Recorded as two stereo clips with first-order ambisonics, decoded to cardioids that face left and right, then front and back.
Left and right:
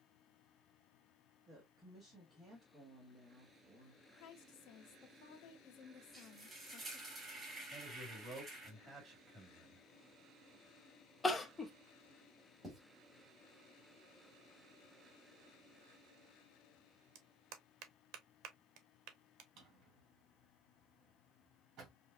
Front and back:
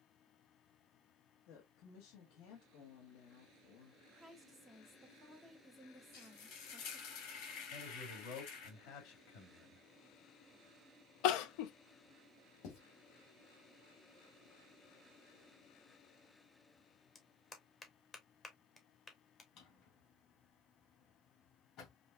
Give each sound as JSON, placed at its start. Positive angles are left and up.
{"t": 1.5, "sound": "a woman speaking", "azimuth_deg": -10, "distance_m": 1.2}
{"t": 4.1, "sound": "a woman speaking", "azimuth_deg": 100, "distance_m": 1.0}
{"t": 6.1, "sound": "frying", "azimuth_deg": -10, "distance_m": 2.5}
{"t": 7.7, "sound": "a man speaking", "azimuth_deg": -10, "distance_m": 2.0}
{"t": 11.2, "sound": "crying", "azimuth_deg": 10, "distance_m": 0.5}
{"t": 12.6, "sound": "writing", "azimuth_deg": 0, "distance_m": 1.8}
{"t": 17.1, "sound": "a clap", "azimuth_deg": -75, "distance_m": 0.8}
{"t": 19.6, "sound": "a drawer", "azimuth_deg": -45, "distance_m": 2.5}